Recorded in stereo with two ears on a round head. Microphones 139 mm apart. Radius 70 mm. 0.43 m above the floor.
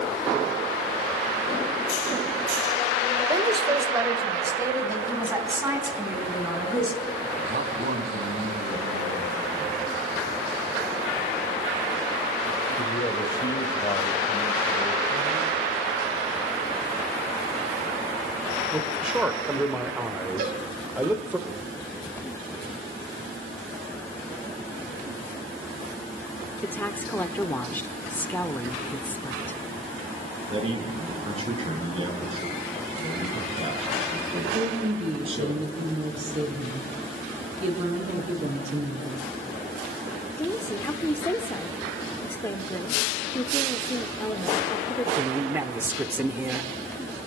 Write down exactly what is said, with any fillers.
When this first letter to me stated that he was at the science committee meeting on a visit. Did you ever see his body? A shark under my eyes. I looked for... The tax collector watched, scowling with spite. That evening, the children began the church. The deviation in the statement. Abraham had begun to move. Daisy, how can you say so? Explained Grace. You feel the same element of the manuscripts in here.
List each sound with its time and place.
3.3 s a woman speaking: 30° right (ahead or behind), 1.5 m; by 7.0 s 15° right (ahead or behind), 6.5 m
7.5 s a man speaking: 55° right (ahead or behind), 3.5 m
12.8 s a man speaking: 30° left (ahead or behind), 1.9 m
18.7 s a man speaking: 10° right (ahead or behind), 1.2 m
20.4 s a cowbell: 60° right (ahead or behind), 1.4 m
26.6 s a woman speaking: 10° left (ahead or behind), 0.7 m
30.5 s a man speaking: 40° right (ahead or behind), 7 m
34.5 s a woman speaking: 45° right (ahead or behind), 5.5 m
40.4 s a woman speaking: 15° left (ahead or behind), 0.8 m
45.2 s a man speaking: 15° right (ahead or behind), 0.8 m